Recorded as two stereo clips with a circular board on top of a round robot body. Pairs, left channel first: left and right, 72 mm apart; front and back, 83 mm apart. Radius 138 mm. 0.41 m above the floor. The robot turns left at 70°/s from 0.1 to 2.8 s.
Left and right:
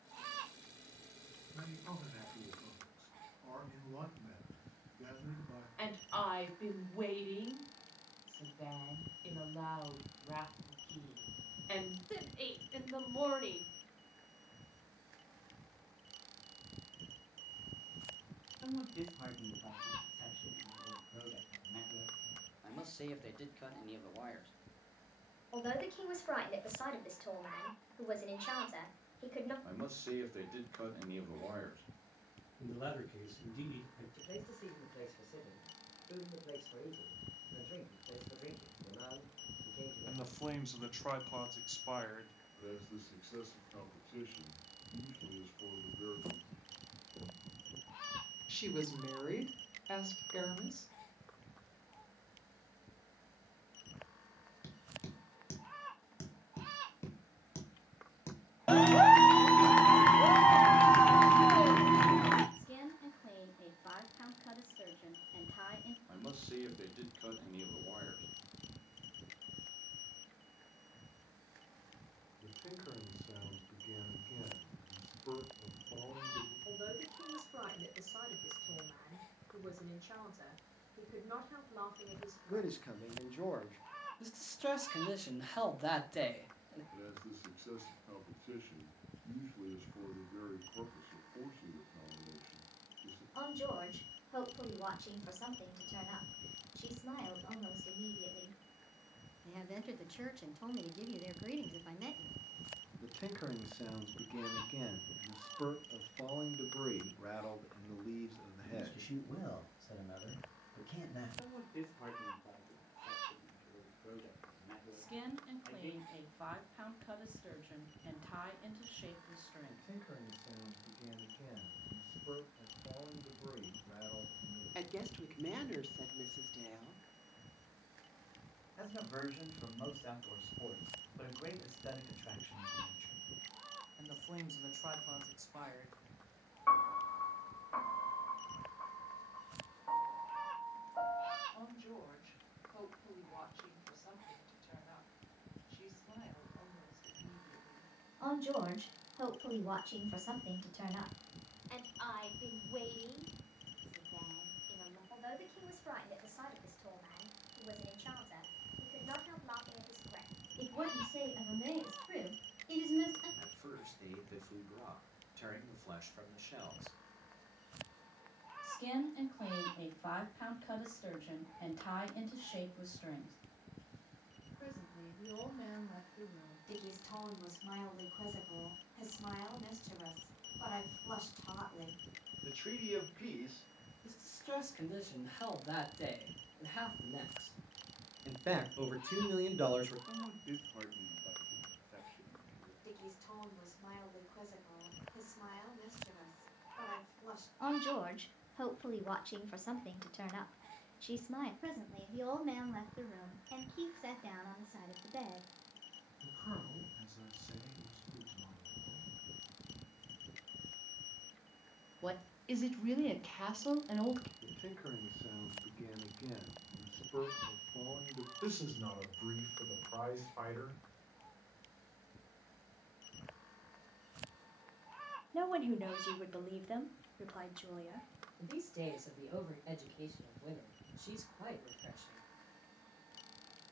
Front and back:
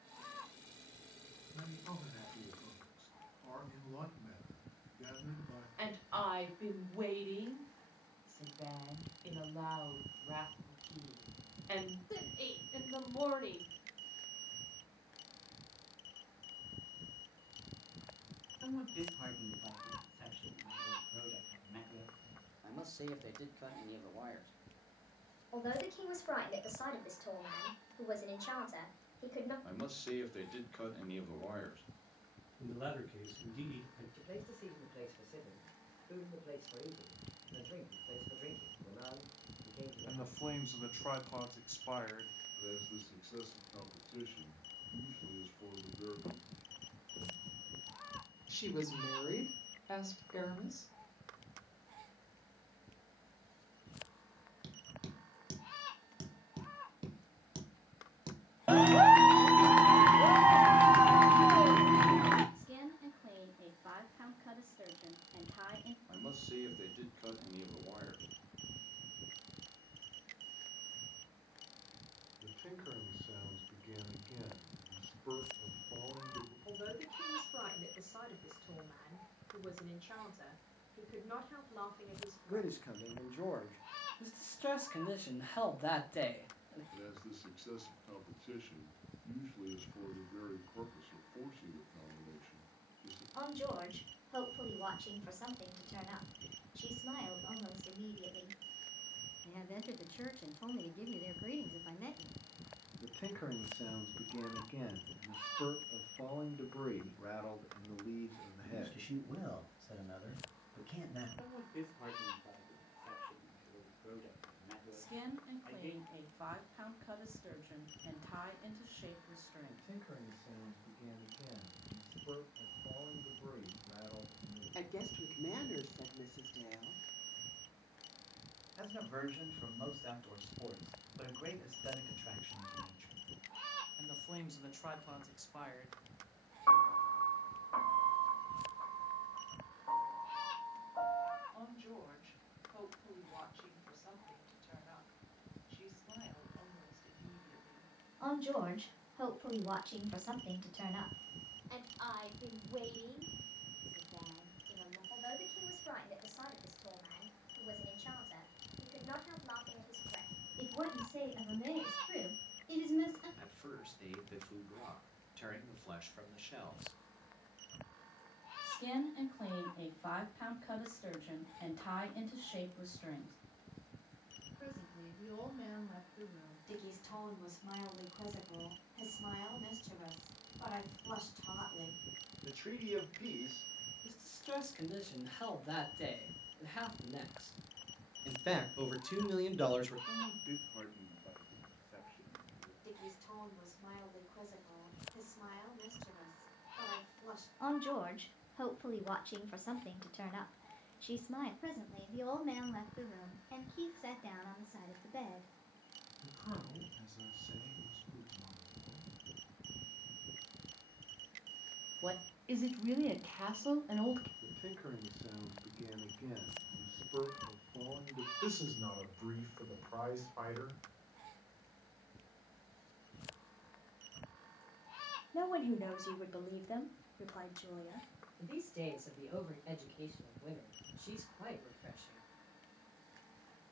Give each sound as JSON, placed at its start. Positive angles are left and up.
{"t": 1.5, "sound": "a man speaking", "azimuth_deg": 30, "distance_m": 1.7}
{"t": 5.8, "sound": "a woman speaking", "azimuth_deg": 145, "distance_m": 1.4}
{"t": 12.1, "sound": "a woman speaking", "azimuth_deg": 15, "distance_m": 1.2}
{"t": 18.6, "sound": "a man speaking", "azimuth_deg": 85, "distance_m": 2.5}
{"t": 22.6, "sound": "a man speaking", "azimuth_deg": 170, "distance_m": 0.9}
{"t": 25.5, "sound": "a man speaking", "azimuth_deg": 25, "distance_m": 1.4}
{"t": 29.6, "sound": "a man speaking", "azimuth_deg": -85, "distance_m": 1.2}
{"t": 32.6, "sound": "a man speaking", "azimuth_deg": 100, "distance_m": 1.5}
{"t": 34.1, "sound": "a man speaking", "azimuth_deg": 70, "distance_m": 2.0}
{"t": 40.1, "sound": "a man speaking", "azimuth_deg": 10, "distance_m": 0.9}
{"t": 42.6, "sound": "a man speaking", "azimuth_deg": 50, "distance_m": 2.0}
{"t": 46.2, "sound": "footsteps", "azimuth_deg": -30, "distance_m": 0.8}
{"t": 48.5, "sound": "a woman speaking", "azimuth_deg": 15, "distance_m": 1.2}
{"t": 54.6, "sound": "tapping", "azimuth_deg": 150, "distance_m": 0.5}
{"t": 58.7, "sound": "a clap", "azimuth_deg": 140, "distance_m": 0.7}
{"t": 62.5, "sound": "a woman speaking", "azimuth_deg": 135, "distance_m": 0.8}
{"t": 66.1, "sound": "a man speaking", "azimuth_deg": -150, "distance_m": 1.1}
{"t": 72.4, "sound": "a man speaking", "azimuth_deg": 105, "distance_m": 1.2}
{"t": 76.7, "sound": "a man speaking", "azimuth_deg": -105, "distance_m": 1.1}
{"t": 82.5, "sound": "a man speaking", "azimuth_deg": 30, "distance_m": 0.8}
{"t": 84.2, "sound": "a man speaking", "azimuth_deg": 5, "distance_m": 1.0}
{"t": 86.9, "sound": "a man speaking", "azimuth_deg": -95, "distance_m": 1.1}
{"t": 93.3, "sound": "a woman speaking", "azimuth_deg": 80, "distance_m": 1.8}
{"t": 99.4, "sound": "a woman speaking", "azimuth_deg": -15, "distance_m": 0.9}
{"t": 103.0, "sound": "a man speaking", "azimuth_deg": 20, "distance_m": 0.9}
{"t": 108.6, "sound": "a man speaking", "azimuth_deg": 75, "distance_m": 2.5}
{"t": 111.4, "sound": "a man speaking", "azimuth_deg": 55, "distance_m": 2.5}
{"t": 114.9, "sound": "a woman speaking", "azimuth_deg": -145, "distance_m": 1.0}
{"t": 119.7, "sound": "a man speaking", "azimuth_deg": 40, "distance_m": 2.5}
{"t": 124.8, "sound": "a woman speaking", "azimuth_deg": -5, "distance_m": 0.9}
{"t": 128.8, "sound": "a man speaking", "azimuth_deg": 115, "distance_m": 1.5}
{"t": 134.0, "sound": "a man speaking", "azimuth_deg": -95, "distance_m": 0.9}
{"t": 136.7, "sound": "a piano", "azimuth_deg": 35, "distance_m": 1.9}
{"t": 141.5, "sound": "a woman speaking", "azimuth_deg": 80, "distance_m": 2.0}
{"t": 148.2, "sound": "a woman speaking", "azimuth_deg": -110, "distance_m": 1.6}
{"t": 151.7, "sound": "a woman speaking", "azimuth_deg": 160, "distance_m": 1.0}
{"t": 155.1, "sound": "a man speaking", "azimuth_deg": -40, "distance_m": 1.2}
{"t": 160.6, "sound": "a woman speaking", "azimuth_deg": -130, "distance_m": 1.7}
{"t": 163.4, "sound": "a man speaking", "azimuth_deg": -105, "distance_m": 1.1}
{"t": 168.6, "sound": "a woman speaking", "azimuth_deg": 55, "distance_m": 2.5}
{"t": 174.6, "sound": "a woman speaking", "azimuth_deg": 65, "distance_m": 2.0}
{"t": 176.7, "sound": "a woman speaking", "azimuth_deg": 45, "distance_m": 2.5}
{"t": 182.4, "sound": "a man speaking", "azimuth_deg": 160, "distance_m": 1.3}
{"t": 184.0, "sound": "a man speaking", "azimuth_deg": 80, "distance_m": 1.6}
{"t": 188.2, "sound": "a man speaking", "azimuth_deg": -100, "distance_m": 0.8}
{"t": 190.1, "sound": "a man speaking", "azimuth_deg": -40, "distance_m": 0.8}
{"t": 192.8, "sound": "a woman speaking", "azimuth_deg": 50, "distance_m": 2.0}
{"t": 197.6, "sound": "a woman speaking", "azimuth_deg": 40, "distance_m": 0.7}
{"t": 201.6, "sound": "a woman speaking", "azimuth_deg": -40, "distance_m": 0.8}
{"t": 206.2, "sound": "a man speaking", "azimuth_deg": 45, "distance_m": 2.5}
{"t": 212.0, "sound": "a woman speaking", "azimuth_deg": 170, "distance_m": 0.8}
{"t": 214.4, "sound": "a man speaking", "azimuth_deg": 135, "distance_m": 1.1}
{"t": 218.4, "sound": "a man speaking", "azimuth_deg": -135, "distance_m": 1.5}
{"t": 225.3, "sound": "a woman speaking", "azimuth_deg": -20, "distance_m": 0.9}
{"t": 228.4, "sound": "a man speaking", "azimuth_deg": -120, "distance_m": 1.2}